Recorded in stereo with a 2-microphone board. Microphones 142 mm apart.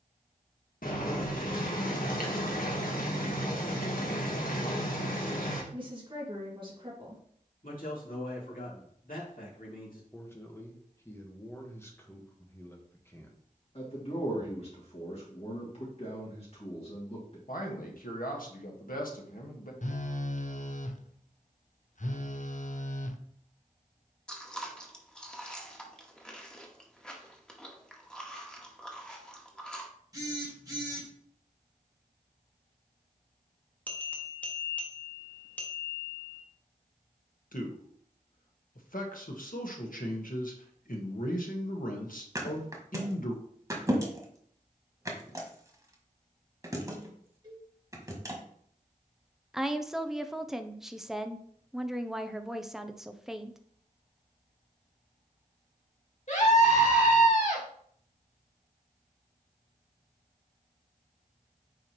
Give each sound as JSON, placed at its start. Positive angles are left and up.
{"t": 0.8, "sound": "boiling", "side_deg": 80, "distance_m": 1.5}
{"t": 5.7, "sound": "a woman speaking", "side_deg": -35, "distance_m": 2.0}
{"t": 7.6, "sound": "a man speaking", "side_deg": 75, "distance_m": 2.5}
{"t": 10.1, "sound": "a man speaking", "side_deg": 20, "distance_m": 1.4}
{"t": 13.8, "sound": "a man speaking", "side_deg": 50, "distance_m": 2.5}
{"t": 17.5, "sound": "a man speaking", "side_deg": 80, "distance_m": 1.6}
{"t": 19.8, "sound": "a phone buzzing", "side_deg": 60, "distance_m": 0.6}
{"t": 24.3, "sound": "chewing", "side_deg": 5, "distance_m": 1.1}
{"t": 30.1, "sound": "a phone buzzing", "side_deg": -25, "distance_m": 2.5}
{"t": 33.9, "sound": "a bell", "side_deg": 10, "distance_m": 1.6}
{"t": 37.5, "sound": "a man speaking", "side_deg": 75, "distance_m": 1.4}
{"t": 42.4, "sound": "a thud", "side_deg": -25, "distance_m": 1.6}
{"t": 47.4, "sound": "a cowbell", "side_deg": -30, "distance_m": 3.5}
{"t": 49.5, "sound": "a woman speaking", "side_deg": 0, "distance_m": 0.6}
{"t": 56.3, "sound": "a scream", "side_deg": 55, "distance_m": 2.5}